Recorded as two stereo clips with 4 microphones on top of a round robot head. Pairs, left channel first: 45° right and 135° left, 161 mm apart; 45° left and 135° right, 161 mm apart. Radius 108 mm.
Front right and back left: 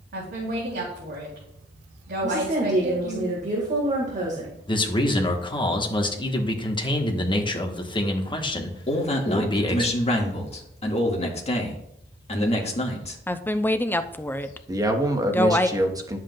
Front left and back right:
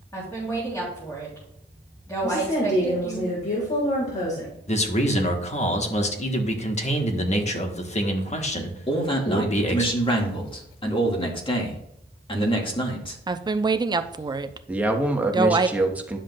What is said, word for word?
I've been waiting up for it. Though Missus Van Degen was neither beautiful nor imposing. This reason or cause must either be contained in the nature of the thing in question, all that night the commission wrangled, and all the next day, and the next night. I've been waiting up for it. The album of Miss Shields con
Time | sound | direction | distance
0.1 | a woman speaking | 120° left | 3.5 m
2.2 | a woman speaking | 90° left | 2 m
4.7 | a man speaking | 10° left | 1.4 m
8.9 | a man speaking | 5° right | 1.9 m
13.3 | a woman speaking | 110° right | 0.7 m
14.7 | a man speaking | 160° left | 1.2 m